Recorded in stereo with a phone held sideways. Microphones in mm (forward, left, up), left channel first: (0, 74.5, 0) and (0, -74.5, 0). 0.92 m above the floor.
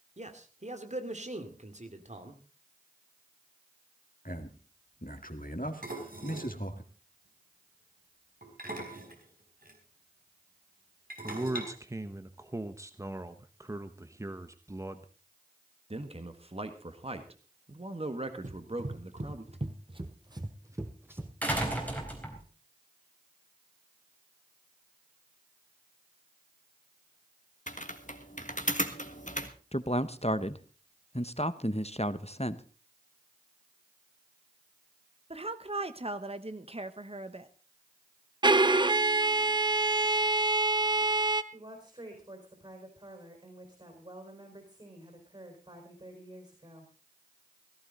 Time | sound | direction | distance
0.2 | a man speaking | 50° right (ahead or behind) | 2 m
4.2 | a man speaking | 70° left (ahead or behind) | 2 m
5.8 | dishes clattering | 80° right | 4.5 m
11.2 | a man speaking | 20° right (ahead or behind) | 1.0 m
15.9 | a man speaking | 40° right (ahead or behind) | 1.7 m
18.4 | running footsteps | 60° right (ahead or behind) | 1.7 m
21.4 | a door slam | 10° left (ahead or behind) | 4 m
27.7 | typing on a keyboard | 60° left (ahead or behind) | 1.6 m
29.7 | a man speaking | 45° left (ahead or behind) | 0.9 m
35.3 | a woman speaking | 40° right (ahead or behind) | 1.1 m
38.4 | a violin | 30° right (ahead or behind) | 0.7 m
41.5 | a woman speaking | 35° right (ahead or behind) | 4.5 m